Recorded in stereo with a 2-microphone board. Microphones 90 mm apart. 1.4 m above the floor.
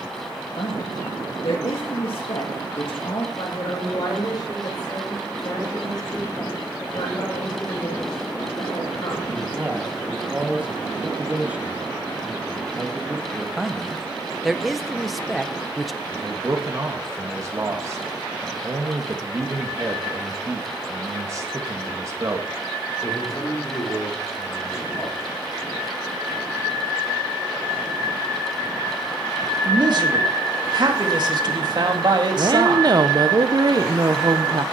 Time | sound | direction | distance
0.6 | a man speaking | 80° left | 2.5 m
3.4 | a woman speaking | 45° left (ahead or behind) | 9 m
9.3 | a man speaking | 15° right (ahead or behind) | 1.9 m
13.6 | a man speaking | centre (ahead or behind) | 0.7 m
16.1 | a man speaking | 35° right (ahead or behind) | 1.5 m
23.0 | a man speaking | 35° left (ahead or behind) | 3.5 m
29.6 | a man speaking | 50° right (ahead or behind) | 1.8 m
32.4 | a woman speaking | 50° right (ahead or behind) | 0.9 m